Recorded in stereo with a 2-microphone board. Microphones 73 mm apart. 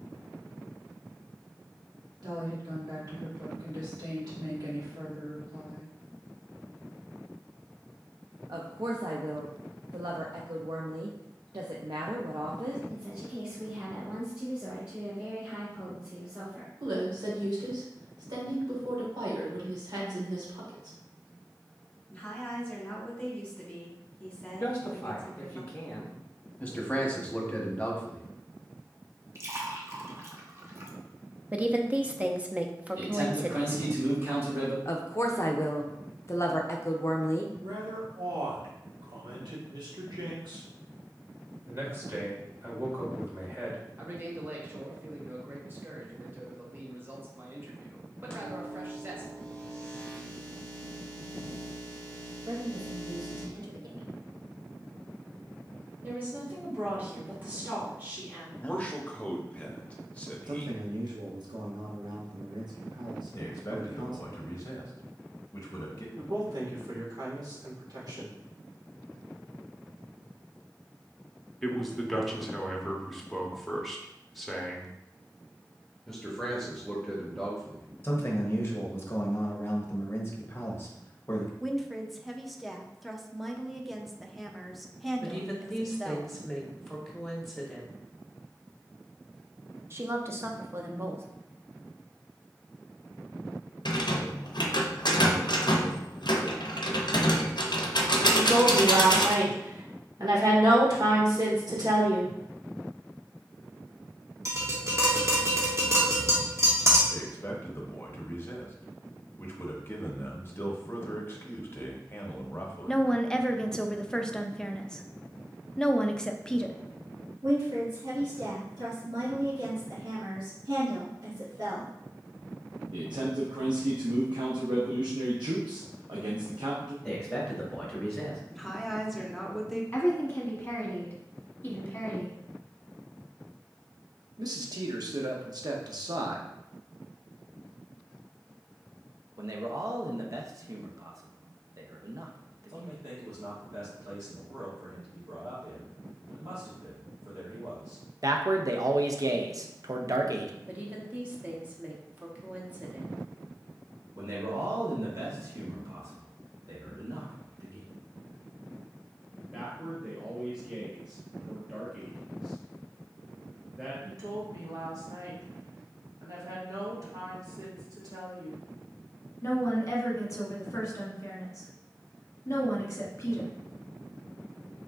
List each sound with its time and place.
2.2 s a woman speaking: 70° right (ahead or behind), 2 m
8.5 s a woman speaking: 65° right (ahead or behind), 0.6 m
12.9 s a woman speaking: 15° right (ahead or behind), 1.7 m
16.8 s a woman speaking: 80° right, 1.9 m
22.1 s a woman speaking: 20° left (ahead or behind), 1.9 m
24.6 s a man speaking: 25° left (ahead or behind), 0.7 m
26.6 s a man speaking: 20° left (ahead or behind), 1.1 m
29.4 s a splash: 40° right (ahead or behind), 0.7 m
31.5 s a woman speaking: 20° right (ahead or behind), 0.6 m
33.0 s a man speaking: 30° right (ahead or behind), 2.5 m
34.9 s a woman speaking: 40° left (ahead or behind), 0.5 m
37.6 s a man speaking: 85° right, 1.6 m
41.7 s a man speaking: 35° right (ahead or behind), 1.9 m
44.0 s a man speaking: 30° right (ahead or behind), 0.9 m
48.3 s a microwave: 15° left (ahead or behind), 1.5 m
52.5 s a woman speaking: 60° right (ahead or behind), 0.9 m
56.0 s a woman speaking: 25° right (ahead or behind), 2 m
58.6 s a man speaking: 20° left (ahead or behind), 0.9 m
60.5 s a man speaking: 75° right (ahead or behind), 1.0 m
63.3 s a man speaking: 40° left (ahead or behind), 0.9 m
66.2 s a man speaking: 65° right (ahead or behind), 1.9 m
71.6 s a man speaking: centre (ahead or behind), 1.0 m
76.1 s a man speaking: 5° left (ahead or behind), 1.1 m
78.0 s a man speaking: 35° left (ahead or behind), 1.0 m
81.6 s a woman speaking: centre (ahead or behind), 0.6 m
85.2 s a woman speaking: centre (ahead or behind), 1.4 m
89.9 s a woman speaking: 35° right (ahead or behind), 0.7 m
93.8 s a rattle: 80° left, 0.5 m
98.3 s a woman speaking: 70° right (ahead or behind), 1.9 m
104.5 s tapping: 40° right (ahead or behind), 1.1 m
107.1 s a man speaking: 35° left (ahead or behind), 1.0 m
112.9 s a woman speaking: 10° left (ahead or behind), 0.5 m
117.4 s a woman speaking: 80° right, 2 m
122.9 s a man speaking: 80° right, 0.8 m
127.0 s a man speaking: 10° left (ahead or behind), 2 m
128.5 s a woman speaking: centre (ahead or behind), 1.0 m
129.9 s a woman speaking: 25° left (ahead or behind), 1.2 m
134.4 s a man speaking: 65° right (ahead or behind), 0.8 m
139.4 s a man speaking: 50° right (ahead or behind), 0.7 m
142.7 s a man speaking: 50° right (ahead or behind), 1.8 m
148.2 s a man speaking: 50° right (ahead or behind), 0.6 m
150.7 s a woman speaking: 25° right (ahead or behind), 1.0 m
154.2 s a man speaking: 50° right (ahead or behind), 2 m
159.5 s a man speaking: 10° right (ahead or behind), 0.9 m
164.1 s a woman speaking: 55° right (ahead or behind), 1.7 m
169.4 s a woman speaking: 45° left (ahead or behind), 1.1 m